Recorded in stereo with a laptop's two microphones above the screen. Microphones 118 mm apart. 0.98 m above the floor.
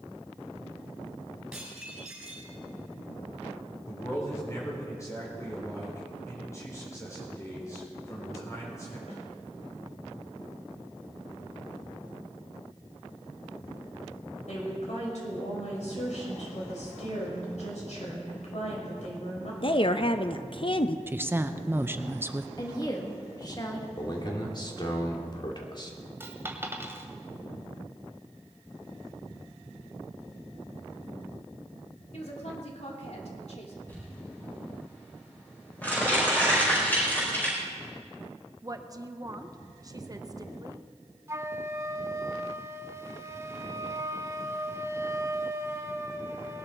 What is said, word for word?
The world has never been exactly alike in two successive days from the time it's founded. They replied to all my assertions with a stare and a gesture, implying that they were not. They are having a candy. She sat motionless with. And you, shall. A Lincoln Stone protest. He was a clumsy cockhead, Chase. What do you want? She said stiffly.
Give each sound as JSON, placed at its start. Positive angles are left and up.
{"t": 1.5, "sound": "dishes clattering", "side_deg": -10, "distance_m": 5.0}
{"t": 3.9, "sound": "a man speaking", "side_deg": 25, "distance_m": 4.0}
{"t": 9.1, "sound": "a snare drum", "side_deg": 65, "distance_m": 3.0}
{"t": 14.5, "sound": "a woman speaking", "side_deg": 75, "distance_m": 5.5}
{"t": 19.6, "sound": "a woman speaking", "side_deg": 45, "distance_m": 0.7}
{"t": 21.1, "sound": "a woman speaking", "side_deg": -20, "distance_m": 0.6}
{"t": 22.6, "sound": "a woman speaking", "side_deg": 35, "distance_m": 1.6}
{"t": 24.0, "sound": "a man speaking", "side_deg": 40, "distance_m": 2.5}
{"t": 26.2, "sound": "a dropped coin", "side_deg": -20, "distance_m": 2.0}
{"t": 32.1, "sound": "a woman speaking", "side_deg": 65, "distance_m": 3.0}
{"t": 33.9, "sound": "crumpling", "side_deg": 15, "distance_m": 5.0}
{"t": 38.6, "sound": "a woman speaking", "side_deg": -30, "distance_m": 0.8}
{"t": 41.3, "sound": "a flute", "side_deg": -25, "distance_m": 1.0}